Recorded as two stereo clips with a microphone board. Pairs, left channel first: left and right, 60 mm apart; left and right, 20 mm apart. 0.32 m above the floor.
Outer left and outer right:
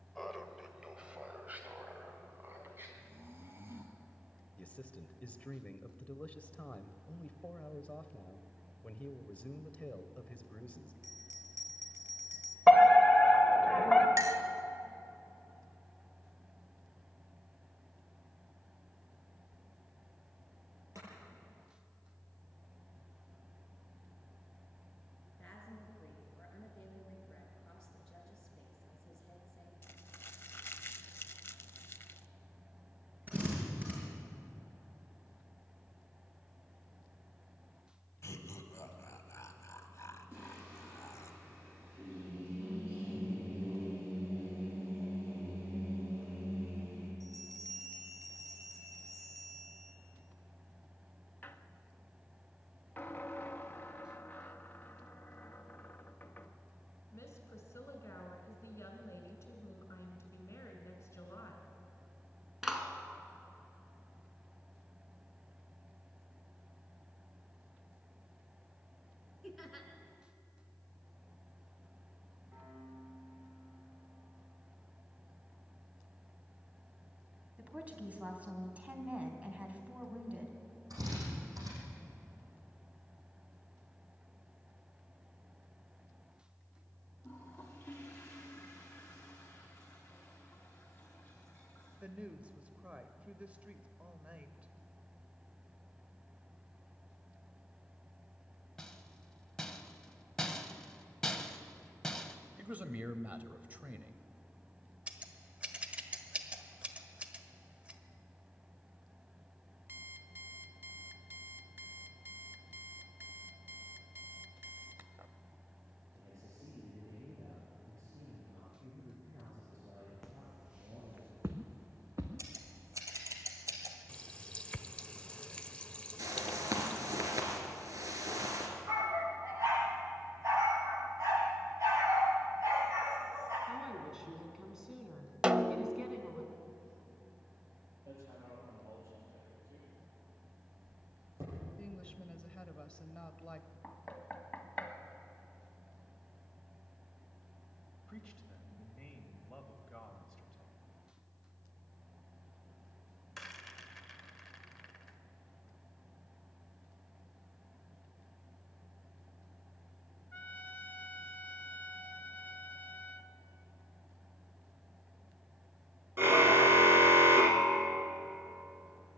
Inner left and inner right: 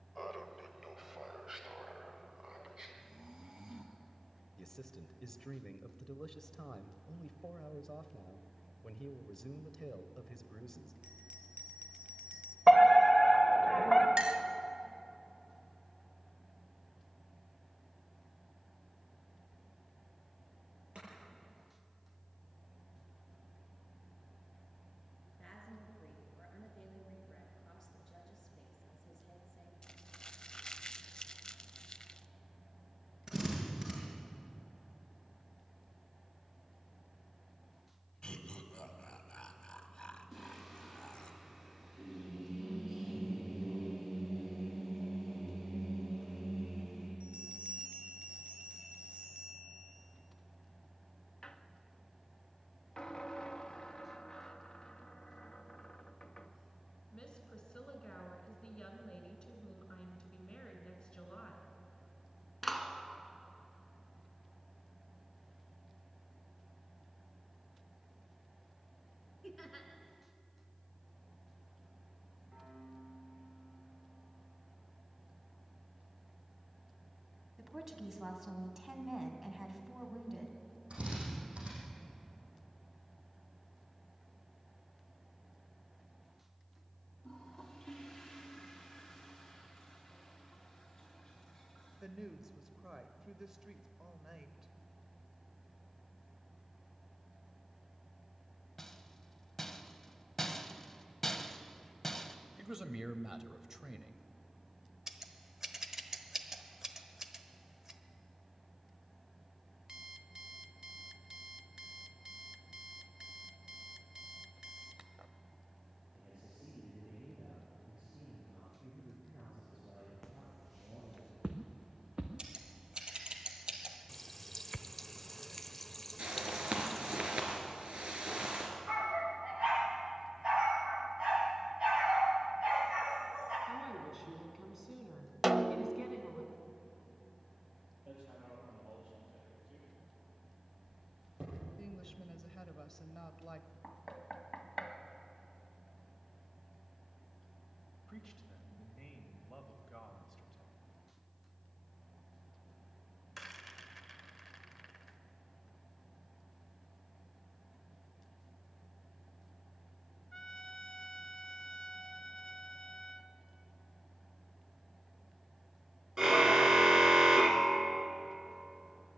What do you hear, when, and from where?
0.1 s laughter: 5° left (ahead or behind), 1.6 m; by 2.9 s 40° right (ahead or behind), 3.5 m
3.0 s snoring: 40° right (ahead or behind), 1.9 m
4.6 s a man speaking: 25° left (ahead or behind), 1.0 m
11.0 s a bell: 55° right (ahead or behind), 0.9 m
12.7 s a fire alarm: 5° left (ahead or behind), 2.5 m
14.2 s a clink: 65° right (ahead or behind), 1.1 m
20.9 s chopping: 65° right (ahead or behind), 9.5 m
25.4 s a woman speaking: 15° left (ahead or behind), 5 m
29.8 s crumpling: 40° left (ahead or behind), 0.6 m
33.3 s a drill: 35° right (ahead or behind), 5.5 m
38.2 s laughter: 55° left (ahead or behind), 1.9 m
40.3 s singing: 30° right (ahead or behind), 8.5 m
47.2 s a bell: 75° right (ahead or behind), 4 m
51.4 s a squeak: 25° left (ahead or behind), 1.4 m
57.1 s a woman speaking: 50° left (ahead or behind), 3 m
62.6 s a clap: 10° right (ahead or behind), 2.5 m
69.4 s laughter: 5° right (ahead or behind), 3 m
72.5 s a piano: 40° right (ahead or behind), 9 m
77.6 s a woman speaking: 25° right (ahead or behind), 2.5 m
80.9 s a drill: 85° right, 6 m
87.2 s a toilet flushing: 25° left (ahead or behind), 5.5 m
92.0 s a woman speaking: 25° right (ahead or behind), 0.9 m
98.8 s a rattle: 10° left (ahead or behind), 1.4 m
102.6 s a man speaking: 25° right (ahead or behind), 1.2 m
105.1 s scissors: 20° right (ahead or behind), 1.2 m
109.9 s an alarm clock: 40° right (ahead or behind), 0.8 m
116.1 s a man speaking: 60° right (ahead or behind), 5.5 m
120.2 s footsteps: 5° left (ahead or behind), 1.4 m; by 122.3 s 60° right (ahead or behind), 2 m
122.4 s scissors: 60° right (ahead or behind), 2.0 m
124.1 s a running tap: 20° left (ahead or behind), 0.5 m
126.2 s a whoosh: 70° right (ahead or behind), 3 m
128.9 s a dog barking: 50° right (ahead or behind), 9.5 m
133.7 s a woman speaking: 10° right (ahead or behind), 3 m
135.4 s a snare drum: 20° right (ahead or behind), 0.6 m
138.1 s hammering: 50° right (ahead or behind), 9 m
141.8 s a woman speaking: 15° left (ahead or behind), 1.2 m
143.8 s knocking: 20° left (ahead or behind), 1.5 m
148.1 s a man speaking: 10° left (ahead or behind), 2 m
153.4 s a rattle: 5° left (ahead or behind), 1.2 m
160.3 s a trumpet: 30° left (ahead or behind), 1.0 m
166.2 s a car horn: 40° right (ahead or behind), 2.5 m